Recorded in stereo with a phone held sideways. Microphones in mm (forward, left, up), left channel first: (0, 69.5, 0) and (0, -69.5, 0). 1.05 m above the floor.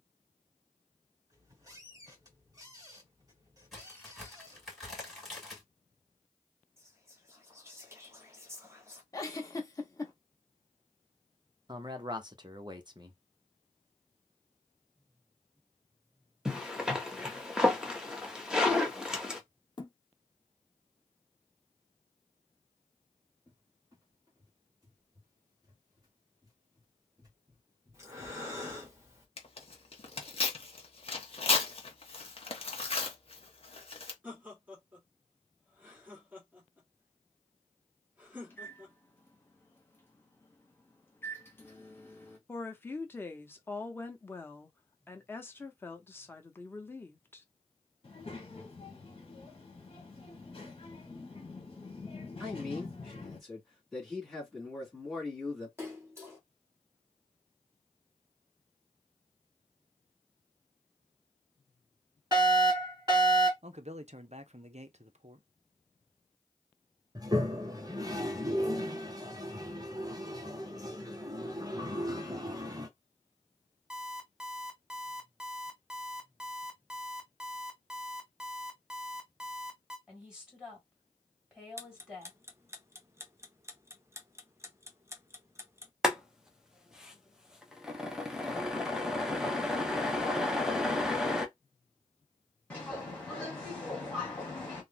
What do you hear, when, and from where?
1.3 s a squeak: 25° right (ahead or behind), 2 m
3.7 s a crack: centre (ahead or behind), 2 m
6.8 s whispering: 20° right (ahead or behind), 1.0 m
9.1 s a giggle: 25° left (ahead or behind), 0.8 m
11.7 s a man speaking: 30° right (ahead or behind), 0.7 m
16.4 s a zipper: 5° right (ahead or behind), 0.8 m
19.8 s a thud: 35° left (ahead or behind), 0.6 m
23.5 s a cupboard door: 25° right (ahead or behind), 1.7 m
27.9 s breathing: 20° right (ahead or behind), 1.5 m
29.4 s tearing paper: 45° left (ahead or behind), 0.8 m
34.2 s laughter: 10° right (ahead or behind), 1.8 m
38.5 s a microwave: 15° left (ahead or behind), 0.7 m
42.5 s a woman speaking: 15° left (ahead or behind), 0.7 m
48.0 s a child speaking: 35° left (ahead or behind), 1.1 m
52.4 s a man speaking: centre (ahead or behind), 2.5 m
55.8 s a splash: 20° right (ahead or behind), 1.8 m
62.3 s a fire alarm: 30° right (ahead or behind), 2 m
63.6 s a man speaking: 50° right (ahead or behind), 0.5 m
67.2 s a toilet flushing: 25° right (ahead or behind), 0.7 m
73.9 s an alarm clock: 5° right (ahead or behind), 0.8 m
80.1 s a woman speaking: 5° right (ahead or behind), 2 m
81.8 s ticking: 20° right (ahead or behind), 0.5 m
86.0 s boiling: 5° right (ahead or behind), 0.6 m
92.7 s a bird: 10° left (ahead or behind), 1.8 m